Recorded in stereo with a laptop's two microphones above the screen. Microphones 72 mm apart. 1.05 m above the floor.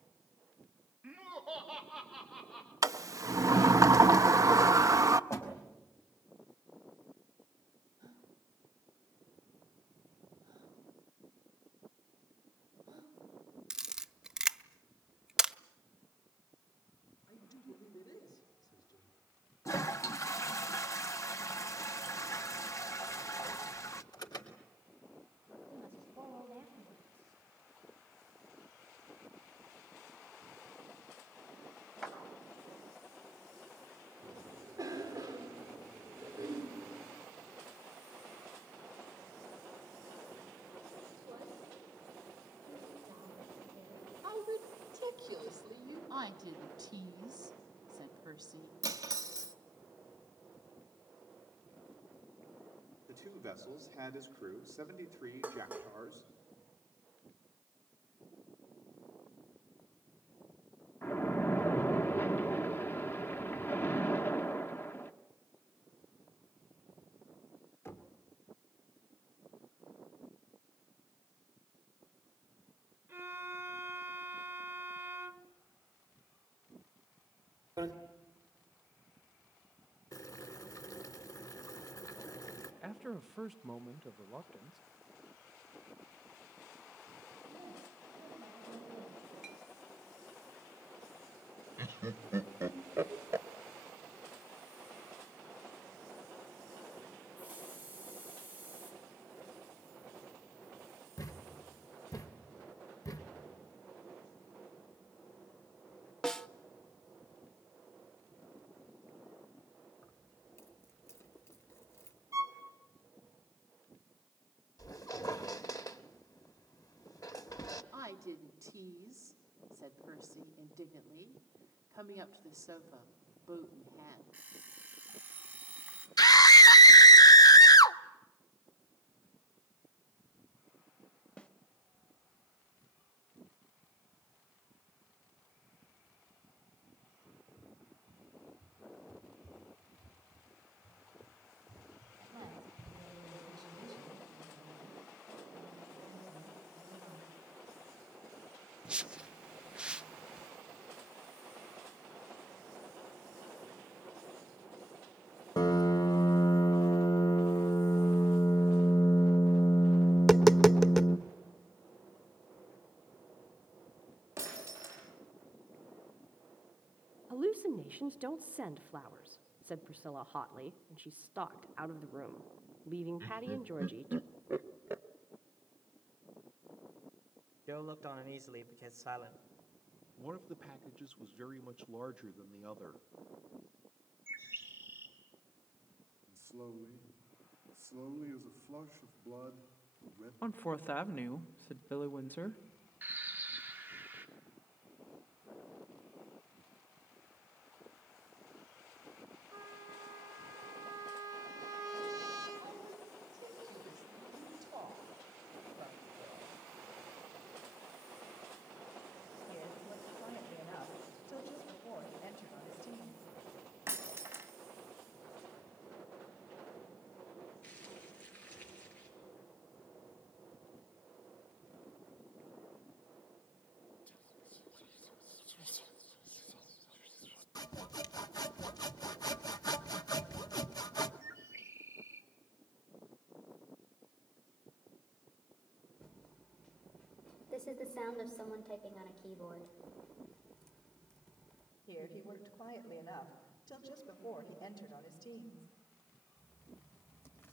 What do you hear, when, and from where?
1.0 s laughter: 20° right (ahead or behind), 2 m; by 2.7 s 5° left (ahead or behind), 3.5 m
2.8 s a sliding door: 50° right (ahead or behind), 0.7 m
5.3 s a door slam: 45° left (ahead or behind), 5 m
8.0 s a gasp: 70° right (ahead or behind), 4.5 m
13.7 s a camera shutter: 10° right (ahead or behind), 0.7 m
17.3 s a man speaking: 70° left (ahead or behind), 4 m
19.6 s a toilet flushing: 45° left (ahead or behind), 1.0 m
24.1 s an alarm: 70° left (ahead or behind), 4 m
25.7 s a woman speaking: 30° right (ahead or behind), 5.5 m
32.0 s a clap: 5° left (ahead or behind), 6 m
34.2 s a cough: 55° right (ahead or behind), 4 m
41.1 s a woman speaking: 60° right (ahead or behind), 5.5 m
44.2 s a woman speaking: 70° right (ahead or behind), 2.5 m
46.1 s a woman speaking: 75° right (ahead or behind), 1.8 m
48.8 s cutlery clinking: 60° right (ahead or behind), 1.2 m
53.1 s a man speaking: 50° right (ahead or behind), 3 m
55.4 s dishes clattering: 25° right (ahead or behind), 1.7 m
61.0 s a splash: 30° left (ahead or behind), 1.4 m
67.8 s knocking: 35° left (ahead or behind), 2 m
73.1 s a violin: 35° right (ahead or behind), 0.9 m
77.8 s a bicycle bell: 60° right (ahead or behind), 2.5 m
80.1 s boiling: 55° left (ahead or behind), 1.9 m
82.8 s a man speaking: 5° right (ahead or behind), 0.7 m
87.5 s a woman speaking: 75° right (ahead or behind), 8 m
89.4 s a clink: 10° right (ahead or behind), 1.9 m
91.8 s laughter: 40° right (ahead or behind), 1.0 m
97.4 s a hiss: 25° right (ahead or behind), 7 m
101.2 s a thud: 50° left (ahead or behind), 1.6 m
106.2 s a snare drum: 10° left (ahead or behind), 0.7 m
110.0 s keys jangling: 35° left (ahead or behind), 3.5 m
112.3 s a violin: 45° right (ahead or behind), 3 m
114.8 s a squeak: 55° left (ahead or behind), 1.1 m
117.9 s a woman speaking: 50° right (ahead or behind), 2.5 m
124.3 s an alarm clock: 20° right (ahead or behind), 3.5 m
126.2 s a scream: 60° left (ahead or behind), 0.7 m
131.4 s a snare drum: 15° left (ahead or behind), 1.0 m
137.6 s a cupboard door: 60° right (ahead or behind), 5.5 m
142.2 s a woman speaking: 65° right (ahead or behind), 8.5 m
148.8 s a whoosh: 15° right (ahead or behind), 0.7 m
155.6 s a piano: 65° left (ahead or behind), 0.5 m
160.2 s tapping: centre (ahead or behind), 1.1 m
164.4 s breaking glass: 35° right (ahead or behind), 9.5 m
167.3 s a woman speaking: 20° right (ahead or behind), 0.7 m
173.2 s laughter: 35° right (ahead or behind), 0.6 m
177.7 s a man speaking: 45° right (ahead or behind), 1.0 m
180.2 s a man speaking: 15° right (ahead or behind), 0.8 m
184.3 s a bird: 30° right (ahead or behind), 4 m
186.3 s a man speaking: 40° right (ahead or behind), 2.5 m
190.4 s a woman speaking: 25° left (ahead or behind), 1.1 m
193.0 s a bird: 25° right (ahead or behind), 3 m
199.5 s a trumpet: 55° right (ahead or behind), 9 m
202.6 s a woman speaking: 65° right (ahead or behind), 5.5 m
209.5 s a woman speaking: 35° left (ahead or behind), 6.5 m
213.9 s breaking glass: 35° right (ahead or behind), 2 m
217.6 s crumpling: 20° left (ahead or behind), 9.5 m
224.1 s whispering: 20° left (ahead or behind), 0.5 m
227.6 s sawing: 65° left (ahead or behind), 0.9 m
231.2 s a bird: 40° right (ahead or behind), 1.8 m
236.0 s typing on a keyboard: 10° left (ahead or behind), 4 m
241.9 s a woman speaking: 70° left (ahead or behind), 4.5 m
246.4 s writing: 30° left (ahead or behind), 4.5 m